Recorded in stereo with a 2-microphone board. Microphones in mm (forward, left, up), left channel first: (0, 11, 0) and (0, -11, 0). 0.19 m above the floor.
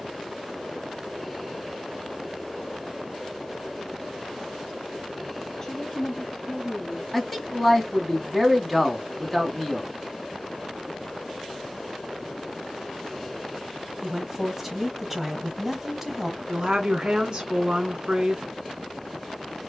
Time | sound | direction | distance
5.6 | a woman speaking | 25° left (ahead or behind) | 3.5 m
7.1 | a man speaking | 10° left (ahead or behind) | 1.1 m
14.0 | a woman speaking | 5° left (ahead or behind) | 1.5 m
16.5 | a woman speaking | 40° right (ahead or behind) | 1.6 m